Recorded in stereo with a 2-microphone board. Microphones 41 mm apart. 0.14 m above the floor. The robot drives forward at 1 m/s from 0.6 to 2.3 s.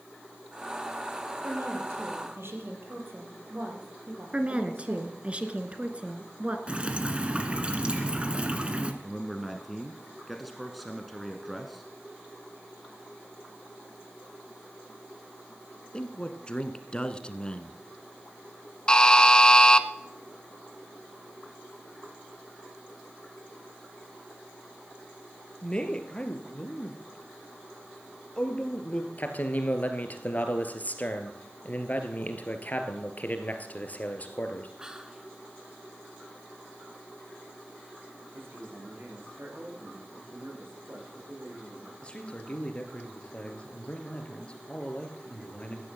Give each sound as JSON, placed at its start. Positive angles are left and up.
{"t": 1.4, "sound": "a woman speaking", "side_deg": -70, "distance_m": 4.5}
{"t": 4.3, "sound": "a woman speaking", "side_deg": -30, "distance_m": 1.7}
{"t": 6.7, "sound": "dripping", "side_deg": -25, "distance_m": 1.7}
{"t": 9.0, "sound": "a man speaking", "side_deg": 0, "distance_m": 1.3}
{"t": 15.9, "sound": "a man speaking", "side_deg": 25, "distance_m": 1.2}
{"t": 18.9, "sound": "a buzzer", "side_deg": 20, "distance_m": 0.7}
{"t": 25.6, "sound": "a woman speaking", "side_deg": 20, "distance_m": 2.5}
{"t": 29.2, "sound": "a man speaking", "side_deg": 40, "distance_m": 2.0}
{"t": 34.8, "sound": "whispering", "side_deg": -15, "distance_m": 1.6}
{"t": 38.3, "sound": "a man speaking", "side_deg": -75, "distance_m": 8.0}
{"t": 42.0, "sound": "a man speaking", "side_deg": 30, "distance_m": 3.0}